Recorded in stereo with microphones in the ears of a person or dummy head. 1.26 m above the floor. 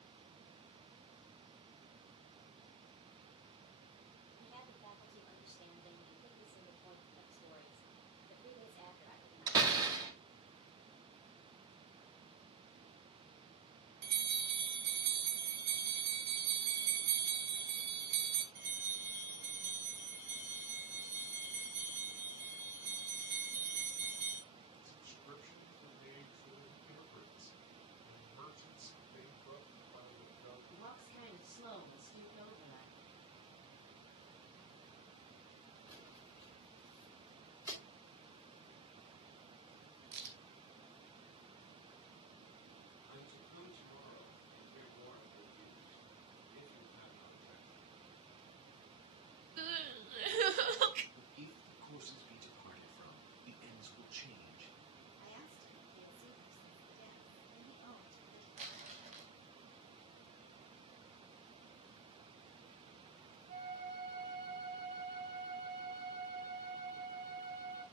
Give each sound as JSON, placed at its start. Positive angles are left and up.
{"t": 4.4, "sound": "a woman speaking", "side_deg": -35, "distance_m": 4.5}
{"t": 9.5, "sound": "a door slam", "side_deg": -25, "distance_m": 2.0}
{"t": 14.0, "sound": "a bell", "side_deg": -60, "distance_m": 1.0}
{"t": 18.6, "sound": "a bell", "side_deg": -60, "distance_m": 5.5}
{"t": 24.8, "sound": "a man speaking", "side_deg": -70, "distance_m": 6.0}
{"t": 30.7, "sound": "a woman speaking", "side_deg": -55, "distance_m": 3.0}
{"t": 35.9, "sound": "keys jangling", "side_deg": -20, "distance_m": 3.0}
{"t": 40.1, "sound": "a crack", "side_deg": -60, "distance_m": 1.6}
{"t": 43.1, "sound": "a man speaking", "side_deg": -80, "distance_m": 3.5}
{"t": 49.6, "sound": "crying", "side_deg": -45, "distance_m": 0.8}
{"t": 51.1, "sound": "a man speaking", "side_deg": -75, "distance_m": 2.5}
{"t": 55.2, "sound": "a woman speaking", "side_deg": -60, "distance_m": 2.5}
{"t": 58.6, "sound": "crumpling", "side_deg": -40, "distance_m": 1.3}
{"t": 63.5, "sound": "a flute", "side_deg": -55, "distance_m": 2.5}